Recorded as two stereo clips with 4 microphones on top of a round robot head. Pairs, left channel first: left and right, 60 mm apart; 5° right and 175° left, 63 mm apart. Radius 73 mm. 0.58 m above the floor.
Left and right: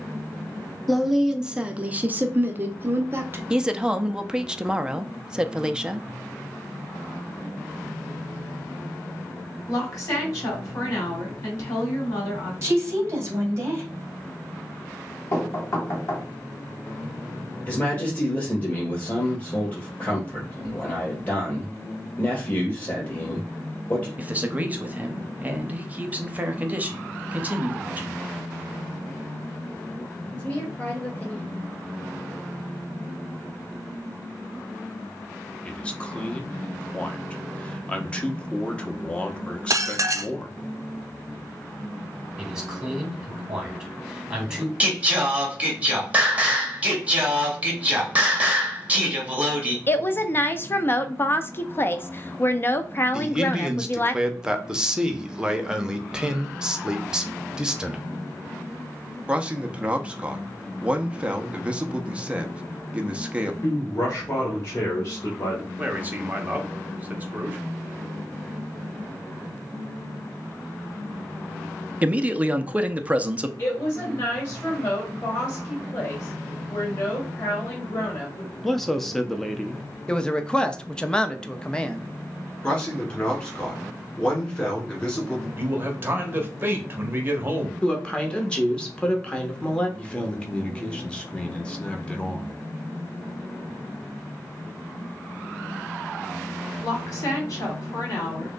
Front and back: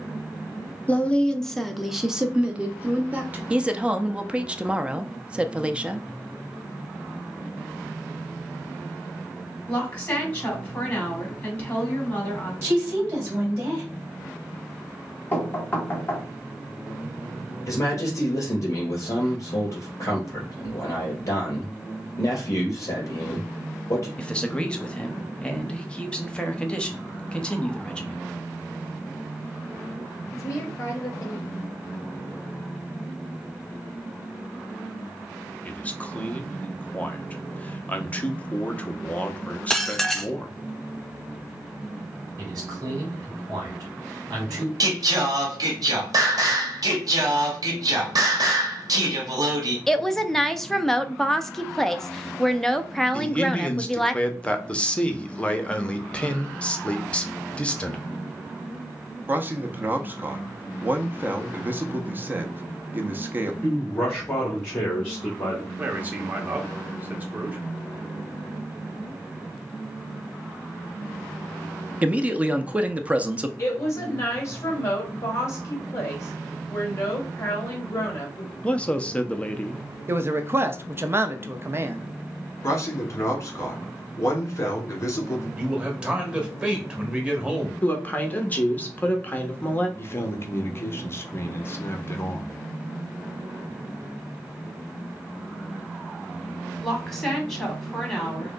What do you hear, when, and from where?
0.9 s a woman speaking: straight ahead, 0.8 m; by 3.4 s 130° right, 1.3 m
3.5 s a woman speaking: 145° right, 0.6 m
9.7 s a woman speaking: 50° left, 3.5 m
12.6 s a woman speaking: 140° right, 2.5 m
15.3 s knocking: 50° left, 1.6 m
17.7 s a man speaking: 25° left, 3 m
24.2 s a man speaking: 65° right, 1.0 m
30.3 s a woman speaking: 25° left, 3 m
35.6 s a man speaking: 35° left, 0.9 m
39.7 s dishes clattering: 90° right, 0.6 m
42.4 s a man speaking: 165° right, 2.5 m
44.8 s singing: 160° right, 1.4 m
49.9 s a woman speaking: 75° left, 0.7 m
53.1 s a man speaking: 40° right, 0.9 m
59.3 s a man speaking: 150° right, 0.7 m
63.6 s a man speaking: 45° left, 2 m
65.8 s a man speaking: 135° right, 1.2 m
72.0 s a man speaking: 140° right, 0.6 m
73.6 s a woman speaking: 35° left, 2.5 m
78.6 s a man speaking: 10° left, 0.6 m
80.1 s a man speaking: 160° left, 0.8 m
82.6 s a man speaking: 20° left, 2 m
85.6 s a man speaking: 125° right, 1.4 m
87.8 s a woman speaking: 25° left, 1.2 m
90.0 s a man speaking: 20° left, 1.0 m
96.8 s a woman speaking: 70° left, 2 m